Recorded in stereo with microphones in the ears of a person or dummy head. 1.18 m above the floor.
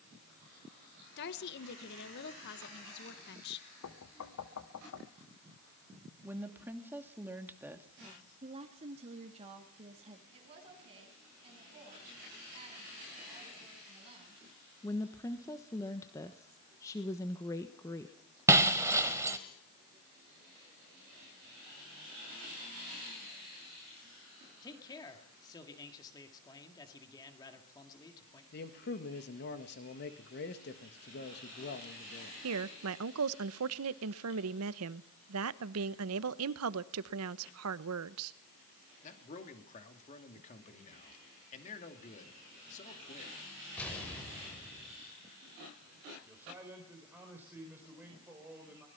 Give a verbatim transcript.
Darcy indicated a little closet near his workbench. When the princess learned this... Relax until your jaw feels heavy. It was okay, and the whole alone. When the princess learned this, she was in great grief. Take care, Sylvie anxiously exclaimed as he began rather clumsily to point. The improvement is enormous and will make the greatest difference to those who dwell near the door. Here, my uncle's unfortunate infirmity met him, that of being unable in public to pronounce hard words. That Brogan crowd's running the company now, and they're no good, so quit. Your silence is honesty, Mister Wingfold, and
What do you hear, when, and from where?
1.2 s a woman speaking: 55° left (ahead or behind), 1.4 m
3.8 s knocking: 75° left (ahead or behind), 1.3 m
6.2 s a woman speaking: 15° right (ahead or behind), 2 m
8.4 s a woman speaking: 35° right (ahead or behind), 1.9 m
10.3 s a woman speaking: 35° right (ahead or behind), 9 m
14.8 s a woman speaking: 15° left (ahead or behind), 1.2 m
18.5 s breaking glass: 20° right (ahead or behind), 1.7 m
24.6 s a man speaking: 20° left (ahead or behind), 2 m
28.5 s a man speaking: 50° left (ahead or behind), 1.9 m
32.4 s a woman speaking: 75° right (ahead or behind), 0.9 m
39.0 s a man speaking: 40° left (ahead or behind), 3 m
43.8 s an explosion: 10° left (ahead or behind), 7 m
46.3 s a man speaking: 15° right (ahead or behind), 4 m